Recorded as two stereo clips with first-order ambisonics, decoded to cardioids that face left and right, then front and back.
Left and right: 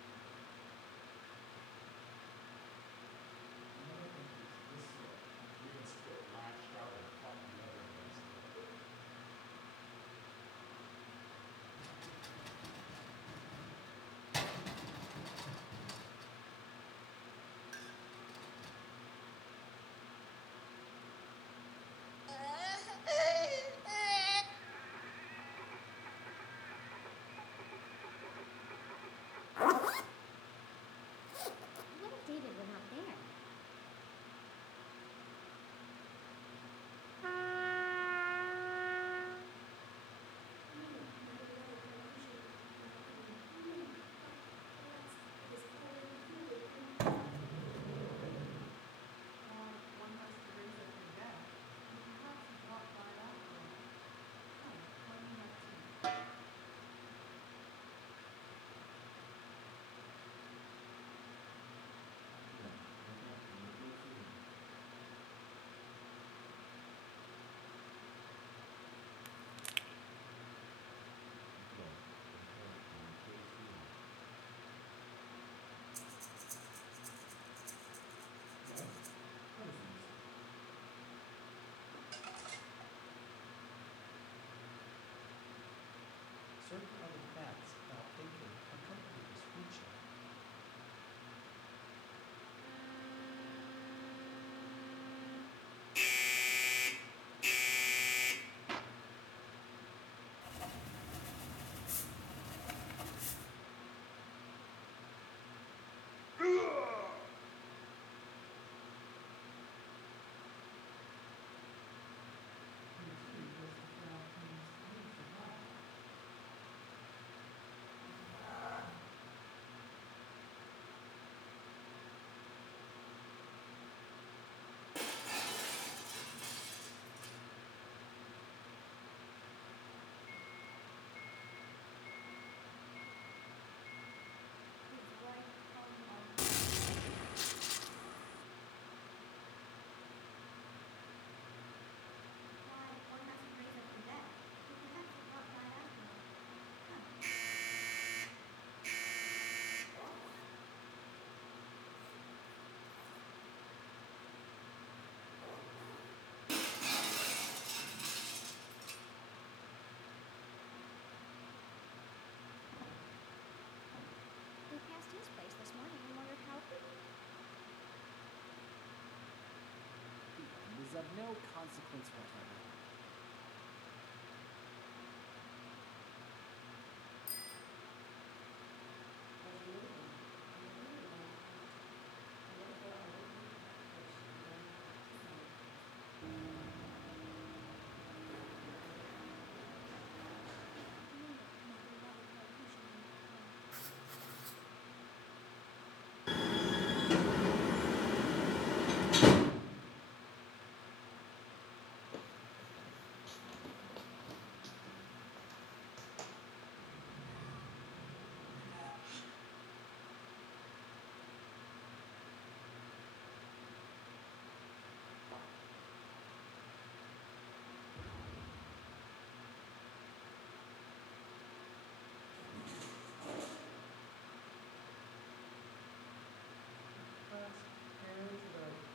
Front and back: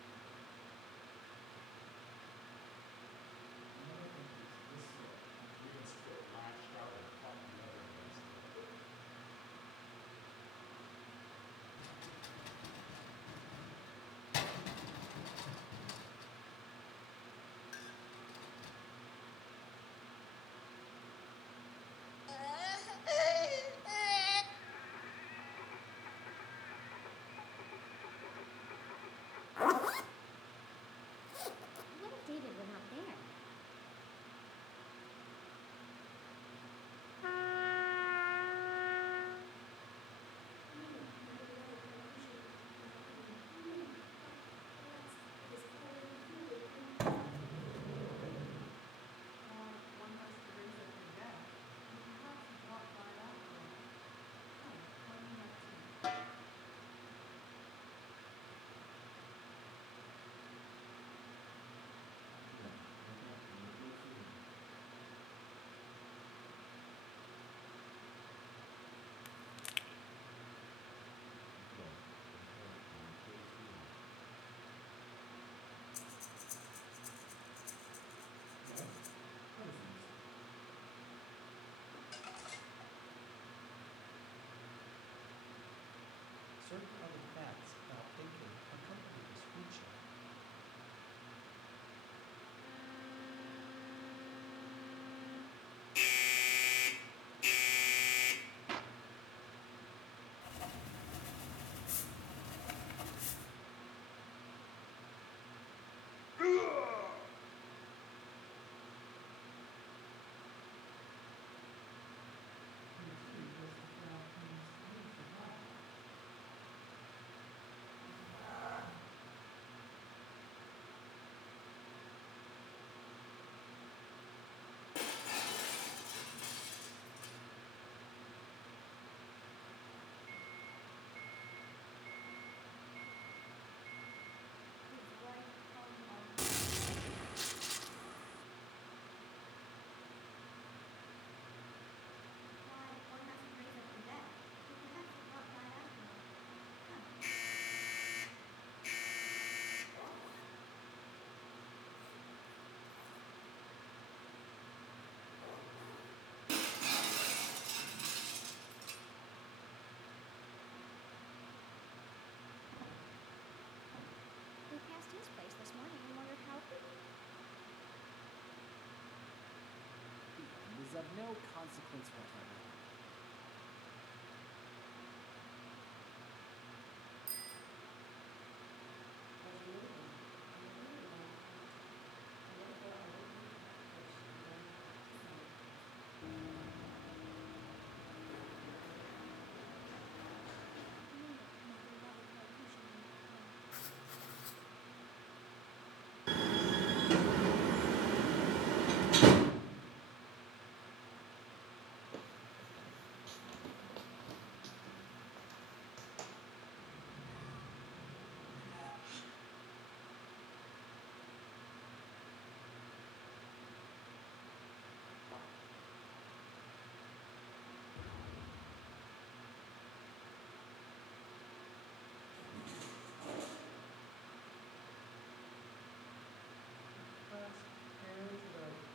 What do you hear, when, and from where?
3.6 s a man speaking: 155° left, 9 m
5.6 s a man speaking: 10° right, 5.5 m
8.6 s a cowbell: 30° right, 3.5 m
11.8 s a rattle: straight ahead, 2.5 m
17.7 s a clink: 30° right, 3 m
22.3 s a baby crying: 5° left, 0.7 m
24.5 s singing: 25° right, 1.4 m
29.6 s a zipper: 60° left, 0.9 m
31.9 s a woman speaking: 85° left, 1.3 m
37.2 s a trumpet: 25° right, 0.6 m
40.7 s a woman speaking: 80° right, 7.5 m
47.0 s a sliding door: 120° right, 2.0 m
49.4 s a woman speaking: 85° right, 5 m
56.0 s a snare drum: 65° right, 3.5 m
62.4 s a man speaking: 165° right, 7.5 m
69.2 s a pop: 50° right, 0.6 m
71.6 s a man speaking: 90° right, 2 m
75.9 s breathing: 25° right, 1.1 m
78.6 s a man speaking: 170° right, 5.5 m
81.9 s crumpling: 65° right, 2 m
86.6 s a man speaking: 165° left, 2.5 m
92.6 s a violin: 55° right, 1.0 m
96.0 s an alarm: 15° left, 1.3 m
98.7 s a clap: 150° right, 1.0 m
100.4 s writing: 25° left, 2.5 m
106.4 s a scream: 10° left, 1.5 m
113.0 s a woman speaking: 155° right, 6.5 m
118.1 s a cat meowing: 140° left, 4.5 m
125.0 s breaking glass: 5° right, 5 m
130.3 s a microwave: 145° left, 8.5 m
134.9 s a woman speaking: 100° right, 4 m
136.4 s a gunshot: 90° left, 0.8 m
142.7 s a woman speaking: 105° right, 5 m
147.2 s an alarm: 50° right, 0.9 m
149.9 s a zipper: 15° left, 3.5 m
156.5 s breaking glass: 160° right, 3 m
162.7 s a crack: 140° left, 5 m
164.7 s a woman speaking: 155° left, 0.7 m
166.7 s a cowbell: 120° right, 3.5 m
170.4 s a man speaking: 105° right, 0.8 m
177.3 s a bicycle bell: 145° left, 3 m
179.4 s a woman speaking: 170° right, 4 m
186.2 s running footsteps: 50° right, 0.9 m; by 191.0 s 15° right, 6 m
191.1 s a woman speaking: 150° right, 1.2 m
193.7 s writing: 15° right, 3 m
196.3 s a door slam: 155° left, 1.3 m
202.1 s footsteps: 120° left, 0.9 m; by 206.7 s 140° right, 2 m
206.8 s a squeak: 110° right, 3.5 m
209.0 s a gasp: 135° right, 4 m
215.3 s a thud: 85° right, 3.5 m
218.0 s an explosion: straight ahead, 0.6 m
222.3 s a splash: 145° right, 4 m
227.0 s a woman speaking: 100° right, 3.5 m